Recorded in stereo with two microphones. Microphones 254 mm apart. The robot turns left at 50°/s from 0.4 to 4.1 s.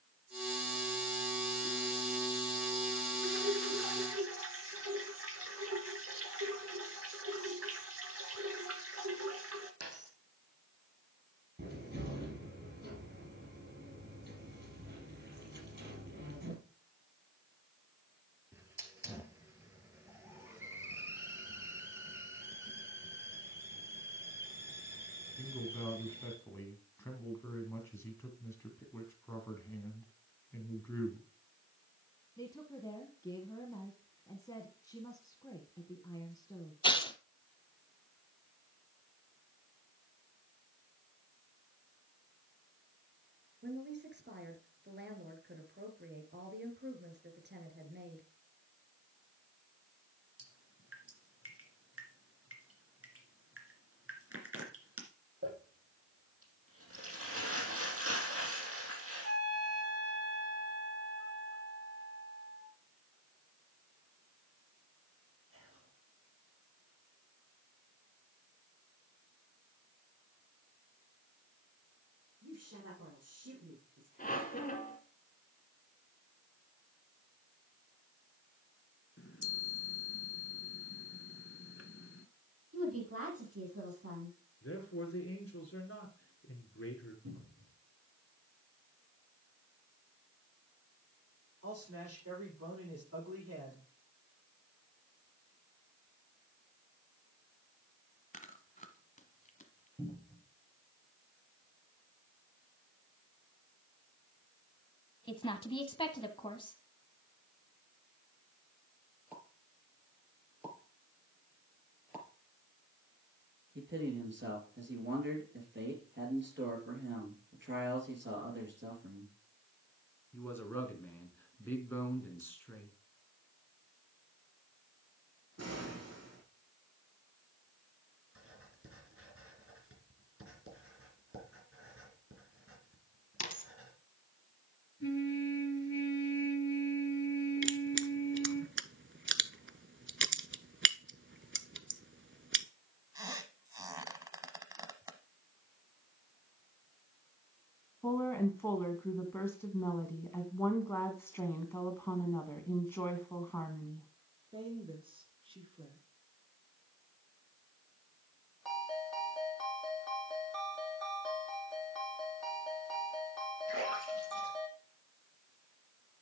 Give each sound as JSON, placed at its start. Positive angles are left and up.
{"t": 3.2, "sound": "dripping", "azimuth_deg": -50, "distance_m": 1.2}
{"t": 9.8, "sound": "a dropped coin", "side_deg": -70, "distance_m": 3.0}
{"t": 11.6, "sound": "a cupboard door", "side_deg": -45, "distance_m": 4.0}
{"t": 18.5, "sound": "a hiss", "side_deg": -10, "distance_m": 1.4}
{"t": 25.4, "sound": "a man speaking", "side_deg": 10, "distance_m": 1.9}
{"t": 32.4, "sound": "a woman speaking", "side_deg": 15, "distance_m": 1.4}
{"t": 36.8, "sound": "tearing paper", "side_deg": 20, "distance_m": 0.7}
{"t": 43.6, "sound": "a woman speaking", "side_deg": -45, "distance_m": 3.0}
{"t": 50.4, "sound": "dripping", "side_deg": -65, "distance_m": 2.5}
{"t": 55.4, "sound": "crumpling", "side_deg": -60, "distance_m": 4.0}
{"t": 59.2, "sound": "a trumpet", "side_deg": -80, "distance_m": 7.0}
{"t": 65.5, "sound": "whispering", "side_deg": -60, "distance_m": 4.0}
{"t": 72.4, "sound": "a woman speaking", "side_deg": -75, "distance_m": 5.5}
{"t": 74.2, "sound": "a squeak", "side_deg": 35, "distance_m": 1.6}
{"t": 79.2, "sound": "a chime", "side_deg": 60, "distance_m": 0.8}
{"t": 82.7, "sound": "a woman speaking", "side_deg": -65, "distance_m": 6.5}
{"t": 84.6, "sound": "a man speaking", "side_deg": 65, "distance_m": 2.5}
{"t": 87.2, "sound": "a cupboard door", "side_deg": -80, "distance_m": 7.0}
{"t": 91.6, "sound": "a man speaking", "side_deg": -75, "distance_m": 7.5}
{"t": 98.3, "sound": "chewing", "side_deg": 30, "distance_m": 1.1}
{"t": 100.0, "sound": "a cupboard door", "side_deg": -15, "distance_m": 4.5}
{"t": 105.3, "sound": "a woman speaking", "side_deg": 20, "distance_m": 1.0}
{"t": 109.3, "sound": "a pop", "side_deg": -5, "distance_m": 3.5}
{"t": 113.8, "sound": "a man speaking", "side_deg": -45, "distance_m": 4.5}
{"t": 120.3, "sound": "a man speaking", "side_deg": 10, "distance_m": 2.5}
{"t": 125.6, "sound": "an explosion", "side_deg": -80, "distance_m": 6.0}
{"t": 128.3, "sound": "writing", "side_deg": -60, "distance_m": 3.0}
{"t": 133.4, "sound": "a dropped coin", "side_deg": 30, "distance_m": 0.8}
{"t": 135.0, "sound": "a trumpet", "side_deg": 50, "distance_m": 2.5}
{"t": 137.6, "sound": "crushing", "side_deg": -50, "distance_m": 0.5}
{"t": 143.2, "sound": "a squeak", "side_deg": -15, "distance_m": 0.9}
{"t": 148.0, "sound": "a woman speaking", "side_deg": 10, "distance_m": 1.9}
{"t": 154.5, "sound": "a woman speaking", "side_deg": -20, "distance_m": 2.5}
{"t": 158.7, "sound": "a ringtone", "side_deg": 5, "distance_m": 4.5}
{"t": 163.7, "sound": "a splash", "side_deg": -70, "distance_m": 6.0}